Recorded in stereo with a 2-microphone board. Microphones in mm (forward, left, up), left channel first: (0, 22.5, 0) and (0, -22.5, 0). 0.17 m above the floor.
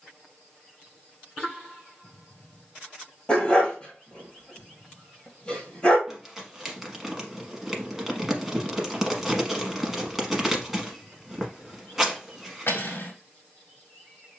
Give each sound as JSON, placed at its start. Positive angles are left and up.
{"t": 3.3, "sound": "a dog barking", "side_deg": 25, "distance_m": 1.6}
{"t": 6.1, "sound": "crumpling", "side_deg": -5, "distance_m": 0.9}
{"t": 12.7, "sound": "cutlery clinking", "side_deg": 65, "distance_m": 1.3}